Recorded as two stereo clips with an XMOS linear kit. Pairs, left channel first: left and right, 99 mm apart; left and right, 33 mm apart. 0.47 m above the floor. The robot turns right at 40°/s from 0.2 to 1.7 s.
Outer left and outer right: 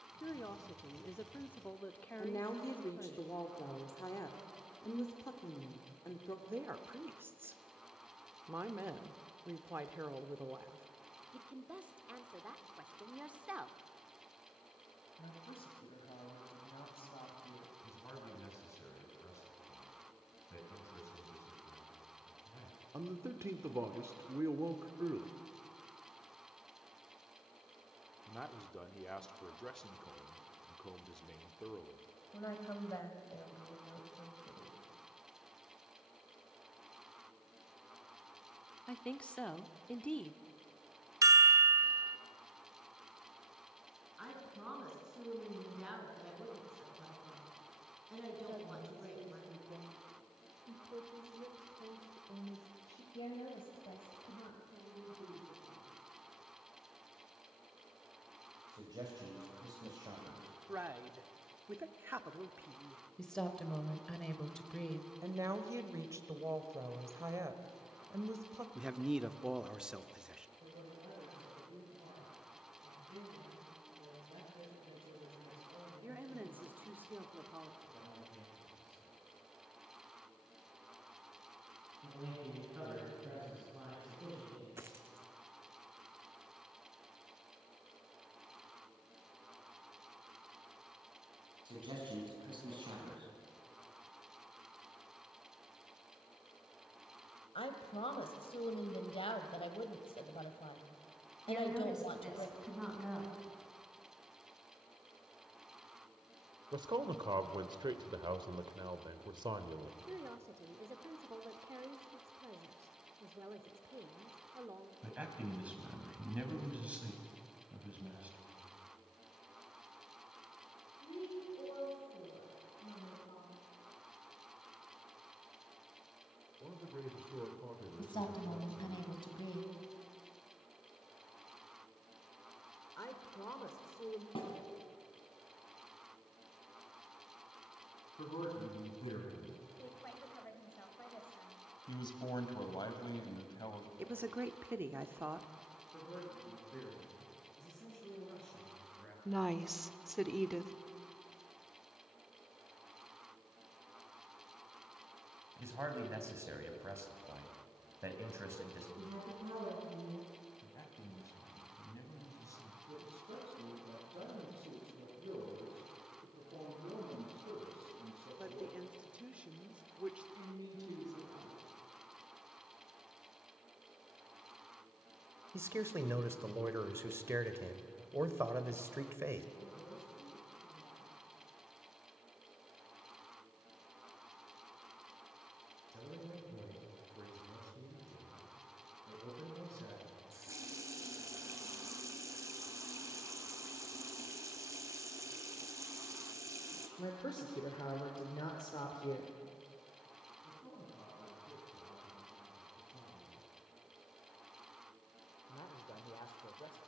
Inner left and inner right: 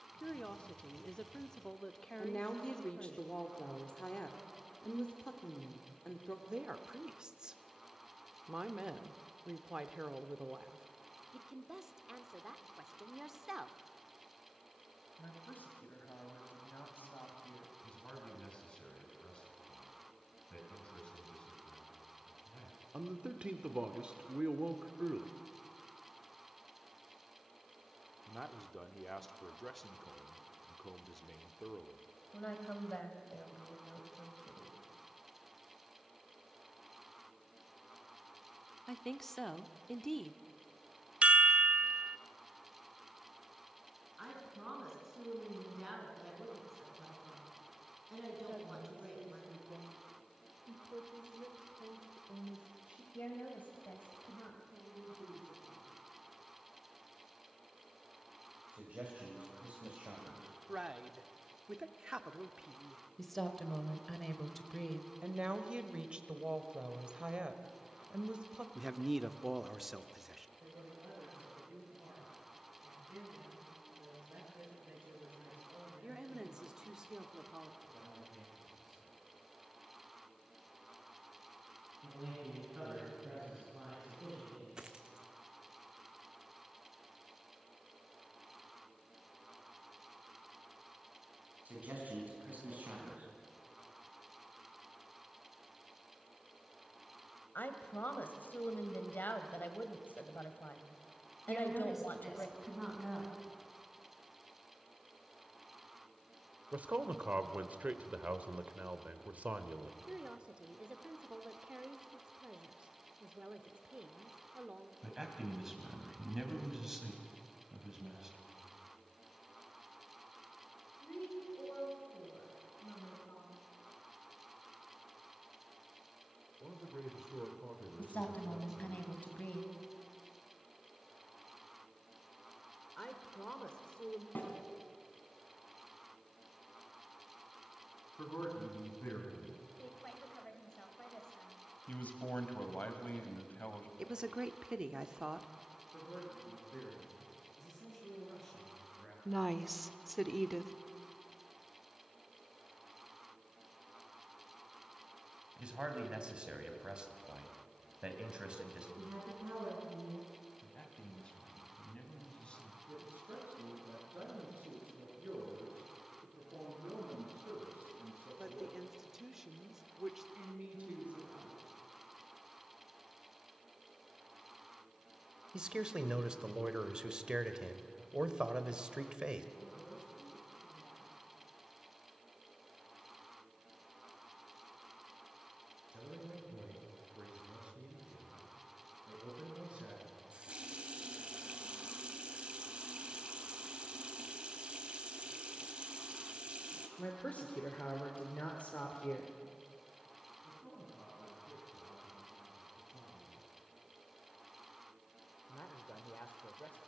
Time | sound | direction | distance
0.1 | a woman speaking | 85° left | 0.7 m
2.2 | a woman speaking | 30° left (ahead or behind) | 1.4 m
6.5 | a woman speaking | 25° right (ahead or behind) | 0.9 m
11.3 | a woman speaking | 15° right (ahead or behind) | 1.0 m
15.2 | a man speaking | 70° left (ahead or behind) | 3.5 m
17.8 | a man speaking | 30° left (ahead or behind) | 5.5 m
22.9 | a man speaking | 30° right (ahead or behind) | 1.0 m
28.3 | a man speaking | 5° left (ahead or behind) | 1.0 m
32.3 | a woman speaking | 30° left (ahead or behind) | 2.5 m
38.9 | a woman speaking | 10° left (ahead or behind) | 0.7 m
41.2 | a chime | 35° right (ahead or behind) | 0.5 m
44.2 | a woman speaking | 5° right (ahead or behind) | 5 m
48.5 | a woman speaking | 35° right (ahead or behind) | 1.7 m
53.1 | a woman speaking | 65° left (ahead or behind) | 2.5 m
54.7 | a woman speaking | 60° right (ahead or behind) | 8 m
58.7 | a man speaking | 40° right (ahead or behind) | 3 m
60.7 | a man speaking | 25° right (ahead or behind) | 0.9 m
63.2 | a woman speaking | 5° left (ahead or behind) | 1.6 m
65.2 | a woman speaking | 30° right (ahead or behind) | 1.6 m
68.8 | a man speaking | 10° right (ahead or behind) | 0.8 m
70.6 | a man speaking | 75° right (ahead or behind) | 8.5 m
76.0 | a woman speaking | 20° right (ahead or behind) | 1.3 m
77.8 | a man speaking | 10° left (ahead or behind) | 9 m
82.0 | a man speaking | 20° right (ahead or behind) | 6 m
84.8 | a dropped coin | 25° right (ahead or behind) | 1.4 m
91.7 | a man speaking | 55° right (ahead or behind) | 4.5 m
97.5 | a woman speaking | 70° left (ahead or behind) | 2 m
101.5 | a woman speaking | 5° right (ahead or behind) | 4.5 m
106.7 | a man speaking | 50° right (ahead or behind) | 1.3 m
110.0 | a woman speaking | 30° right (ahead or behind) | 1.0 m
115.0 | a man speaking | 15° right (ahead or behind) | 4 m
121.0 | a woman speaking | 65° left (ahead or behind) | 8.5 m
126.6 | a man speaking | 15° right (ahead or behind) | 1.9 m
128.0 | a woman speaking | 50° left (ahead or behind) | 3 m
133.0 | a woman speaking | 30° left (ahead or behind) | 1.6 m
134.3 | a snare drum | 60° left (ahead or behind) | 4 m
138.2 | a man speaking | 65° left (ahead or behind) | 5.5 m
139.8 | a woman speaking | 20° left (ahead or behind) | 2.5 m
141.9 | a man speaking | 50° left (ahead or behind) | 2 m
144.0 | a woman speaking | 25° right (ahead or behind) | 0.8 m
145.9 | a man speaking | 5° left (ahead or behind) | 8 m
149.2 | a woman speaking | 5° right (ahead or behind) | 1.0 m
155.6 | a man speaking | 30° right (ahead or behind) | 3 m
159.0 | a woman speaking | 65° right (ahead or behind) | 5.5 m
160.6 | a man speaking | 30° left (ahead or behind) | 3.5 m
162.9 | a man speaking | 80° right | 7.5 m
168.4 | a woman speaking | 10° right (ahead or behind) | 1.2 m
170.3 | a woman speaking | 40° right (ahead or behind) | 4.5 m
175.5 | a man speaking | 25° right (ahead or behind) | 1.5 m
179.6 | a woman speaking | 40° left (ahead or behind) | 9.5 m
185.9 | a man speaking | 30° right (ahead or behind) | 6 m
190.3 | a running tap | 35° right (ahead or behind) | 2 m
197.0 | a man speaking | 45° left (ahead or behind) | 1.9 m
200.4 | a man speaking | 10° left (ahead or behind) | 5.5 m
205.5 | a man speaking | 50° left (ahead or behind) | 1.3 m